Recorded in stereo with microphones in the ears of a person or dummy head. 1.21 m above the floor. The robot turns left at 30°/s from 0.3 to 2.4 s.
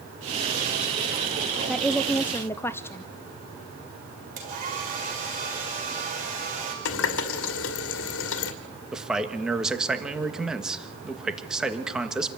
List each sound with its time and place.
1.7 s a woman speaking: centre (ahead or behind), 0.5 m; by 3.1 s 10° left (ahead or behind), 0.5 m
4.4 s a hair dryer: 40° right (ahead or behind), 4 m
6.8 s a running tap: 80° left, 1.9 m
8.9 s a man speaking: 5° right (ahead or behind), 1.9 m